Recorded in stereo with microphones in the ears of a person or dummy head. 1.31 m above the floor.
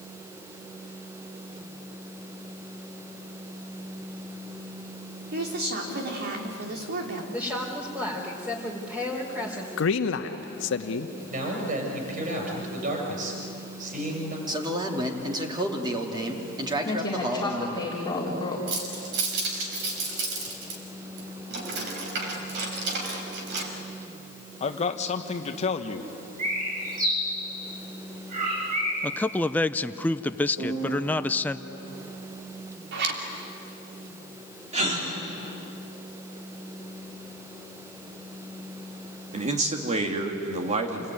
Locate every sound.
5.3 s a woman speaking: 55° right (ahead or behind), 3.5 m
7.3 s a woman speaking: 5° right (ahead or behind), 4.5 m
9.8 s a man speaking: 70° left (ahead or behind), 1.0 m
11.3 s a man speaking: 50° right (ahead or behind), 6 m
14.5 s a man speaking: 25° right (ahead or behind), 3.5 m
16.9 s a woman speaking: 20° left (ahead or behind), 4 m
18.7 s keys jangling: 65° right (ahead or behind), 5.5 m
24.6 s a man speaking: 35° left (ahead or behind), 1.4 m
26.4 s a bird: 45° right (ahead or behind), 9.5 m
29.0 s a man speaking: 10° left (ahead or behind), 0.6 m
30.6 s a piano: 20° right (ahead or behind), 3.5 m
32.9 s a zipper: 60° right (ahead or behind), 3.5 m
34.7 s a gasp: 35° right (ahead or behind), 3.5 m
39.3 s a man speaking: 40° right (ahead or behind), 2 m